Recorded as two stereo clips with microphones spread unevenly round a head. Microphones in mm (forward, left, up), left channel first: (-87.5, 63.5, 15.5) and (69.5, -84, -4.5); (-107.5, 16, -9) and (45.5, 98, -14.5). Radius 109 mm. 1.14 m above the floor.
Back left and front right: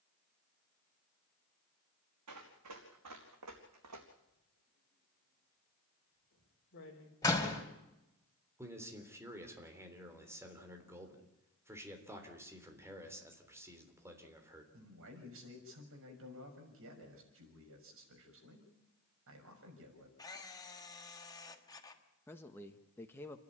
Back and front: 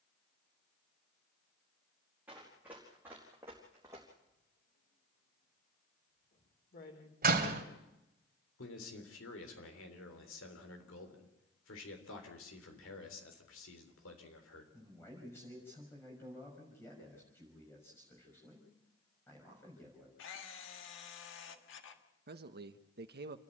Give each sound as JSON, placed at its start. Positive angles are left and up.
{"t": 2.3, "sound": "running footsteps", "azimuth_deg": -55, "distance_m": 5.0}
{"t": 4.3, "sound": "writing", "azimuth_deg": 175, "distance_m": 4.0}
{"t": 7.2, "sound": "a door slam", "azimuth_deg": 60, "distance_m": 2.5}
{"t": 8.6, "sound": "a man speaking", "azimuth_deg": -120, "distance_m": 3.5}
{"t": 14.7, "sound": "a man speaking", "azimuth_deg": -70, "distance_m": 6.0}
{"t": 20.2, "sound": "a camera shutter", "azimuth_deg": -150, "distance_m": 1.7}
{"t": 22.3, "sound": "a man speaking", "azimuth_deg": 55, "distance_m": 1.0}